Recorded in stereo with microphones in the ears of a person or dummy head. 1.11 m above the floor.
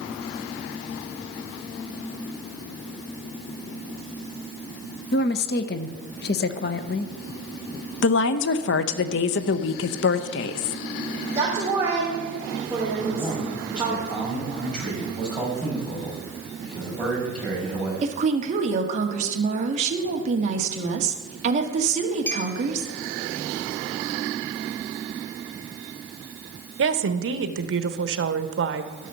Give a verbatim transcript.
You are mistaken, she said quietly. The lines refer to the days of the week as birthdays. Doctor Warren! Our tree was called Queen because the bird carried it away. If Queen Cootie conquers tomorrow, she won't be nice to us. And if the Sunni conquers... Yes, indeed, the beautiful shell replied.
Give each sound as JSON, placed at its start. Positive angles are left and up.
{"t": 5.1, "sound": "a woman speaking", "side_deg": 45, "distance_m": 0.7}
{"t": 8.0, "sound": "a woman speaking", "side_deg": 60, "distance_m": 0.7}
{"t": 11.3, "sound": "a woman speaking", "side_deg": -10, "distance_m": 3.0}
{"t": 13.0, "sound": "a man speaking", "side_deg": 10, "distance_m": 6.5}
{"t": 18.0, "sound": "a woman speaking", "side_deg": -35, "distance_m": 1.6}
{"t": 22.3, "sound": "a clink", "side_deg": 15, "distance_m": 1.6}
{"t": 26.8, "sound": "a woman speaking", "side_deg": -70, "distance_m": 1.0}